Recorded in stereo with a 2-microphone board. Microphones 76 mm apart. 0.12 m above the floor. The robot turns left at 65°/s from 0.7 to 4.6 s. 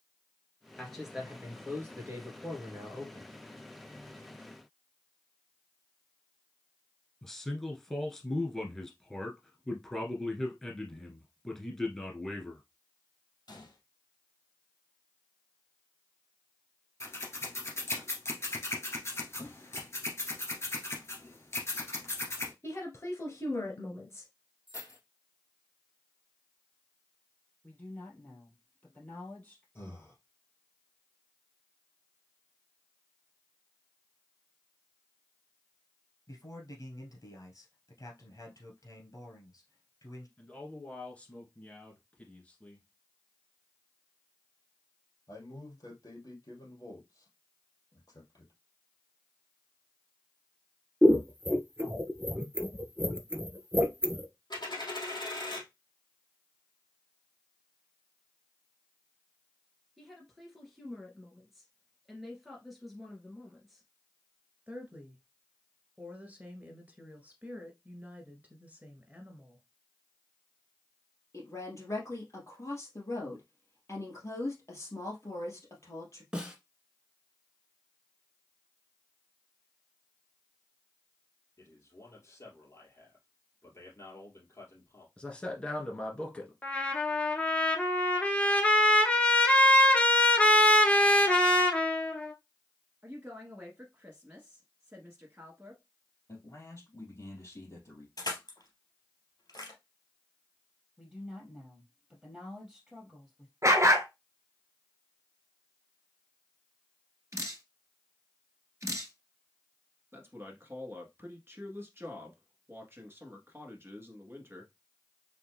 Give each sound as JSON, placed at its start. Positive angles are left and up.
{"t": 0.8, "sound": "a man speaking", "azimuth_deg": 15, "distance_m": 2.0}
{"t": 7.2, "sound": "a man speaking", "side_deg": 5, "distance_m": 1.5}
{"t": 13.5, "sound": "a gunshot", "side_deg": 70, "distance_m": 2.5}
{"t": 17.0, "sound": "scissors", "side_deg": 35, "distance_m": 1.6}
{"t": 22.6, "sound": "a woman speaking", "side_deg": 35, "distance_m": 1.6}
{"t": 24.7, "sound": "keys jangling", "side_deg": 40, "distance_m": 3.0}
{"t": 27.6, "sound": "a woman speaking", "side_deg": 20, "distance_m": 2.5}
{"t": 29.8, "sound": "breathing", "side_deg": 30, "distance_m": 3.0}
{"t": 36.3, "sound": "a man speaking", "side_deg": 50, "distance_m": 2.0}
{"t": 40.4, "sound": "a man speaking", "side_deg": 15, "distance_m": 1.9}
{"t": 45.3, "sound": "a man speaking", "side_deg": 55, "distance_m": 3.0}
{"t": 51.0, "sound": "scissors", "side_deg": -30, "distance_m": 0.7}
{"t": 54.5, "sound": "a dropped coin", "side_deg": 70, "distance_m": 2.5}
{"t": 60.0, "sound": "a woman speaking", "side_deg": 0, "distance_m": 2.0}
{"t": 64.7, "sound": "a woman speaking", "side_deg": -20, "distance_m": 1.4}
{"t": 71.3, "sound": "a woman speaking", "side_deg": 45, "distance_m": 3.0}
{"t": 76.3, "sound": "a snare drum", "side_deg": -15, "distance_m": 1.6}
{"t": 81.6, "sound": "a man speaking", "side_deg": 40, "distance_m": 3.0}
{"t": 85.2, "sound": "a man speaking", "side_deg": 15, "distance_m": 1.6}
{"t": 86.6, "sound": "a trumpet", "side_deg": 15, "distance_m": 0.8}
{"t": 93.0, "sound": "a woman speaking", "side_deg": -30, "distance_m": 1.2}
{"t": 96.3, "sound": "a man speaking", "side_deg": 45, "distance_m": 3.5}
{"t": 98.2, "sound": "crushing", "side_deg": 55, "distance_m": 3.0}
{"t": 101.0, "sound": "a woman speaking", "side_deg": -10, "distance_m": 2.5}
{"t": 103.6, "sound": "a dog barking", "side_deg": -45, "distance_m": 0.8}
{"t": 107.3, "sound": "dripping", "side_deg": -45, "distance_m": 1.1}
{"t": 110.1, "sound": "a man speaking", "side_deg": -35, "distance_m": 1.3}